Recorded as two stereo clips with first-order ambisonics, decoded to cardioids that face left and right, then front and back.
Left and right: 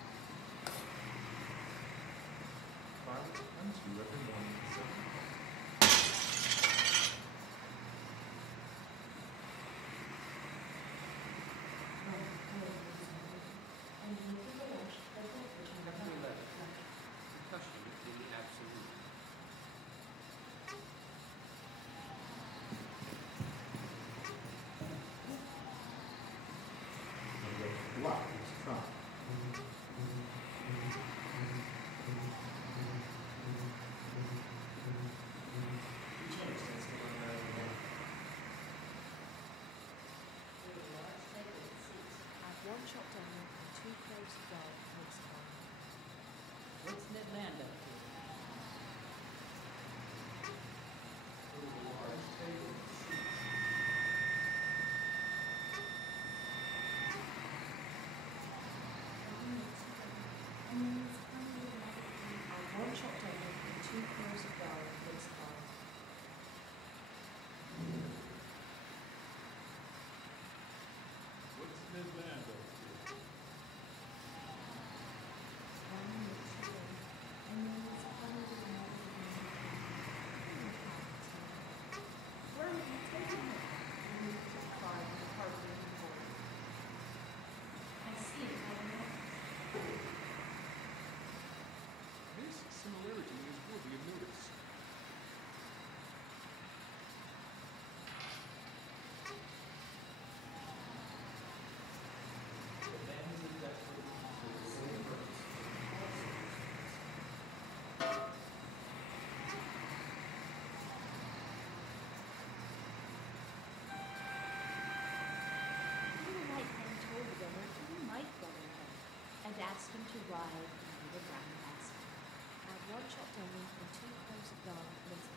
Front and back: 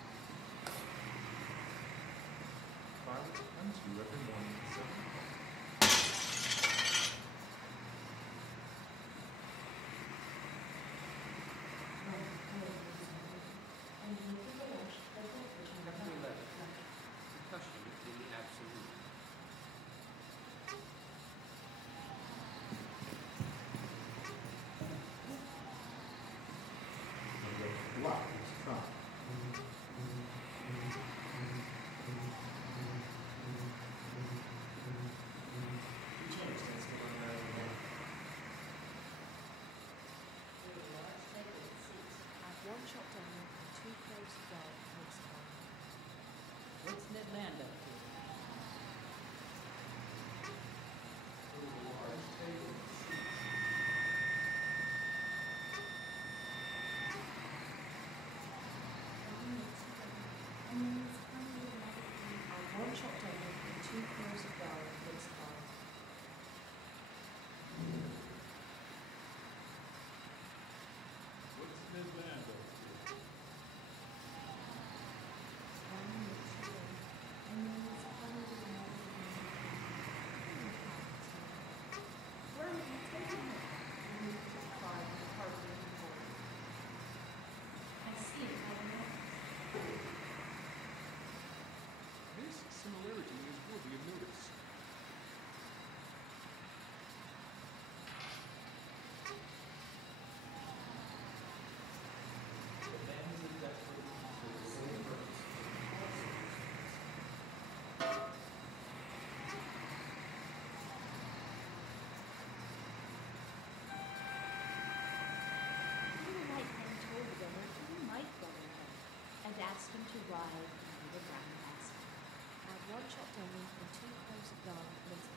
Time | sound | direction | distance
0.7 | writing | 105° left | 1.7 m
3.0 | a man speaking | 140° right | 1.6 m
5.8 | breaking glass | 80° right | 0.7 m
12.0 | a woman speaking | 55° right | 5 m
15.8 | a man speaking | 100° right | 1.3 m
22.7 | running footsteps | 130° right | 0.9 m
25.1 | a zipper | 115° left | 3.5 m
27.4 | a man speaking | 20° left | 2.5 m
29.2 | an alarm | 100° left | 3.5 m
36.2 | a man speaking | 160° right | 6.5 m
40.6 | a man speaking | 140° right | 6 m
42.4 | a woman speaking | 85° left | 0.6 m
46.8 | a man speaking | 135° right | 1.5 m
51.5 | a man speaking | 10° right | 5 m
53.1 | a flute | 100° right | 0.5 m
59.2 | a woman speaking | 110° right | 1.9 m
62.5 | a woman speaking | 110° right | 1.6 m
67.6 | a door slam | 10° right | 3.5 m
71.5 | a man speaking | 10° right | 2.5 m
75.8 | a woman speaking | 115° left | 1.3 m
82.5 | a woman speaking | 75° left | 2.0 m
88.0 | a woman speaking | 160° right | 6 m
89.7 | a piano | 20° left | 3 m
92.3 | a man speaking | 120° right | 0.8 m
98.0 | a dropped coin | 85° right | 4.5 m
102.9 | a man speaking | 160° right | 7 m
104.6 | a man speaking | 120° right | 4 m
108.0 | a snare drum | 140° left | 4 m
113.9 | a flute | 5° left | 3.5 m
116.2 | a woman speaking | 5° right | 1.2 m
122.7 | a woman speaking | 170° right | 0.7 m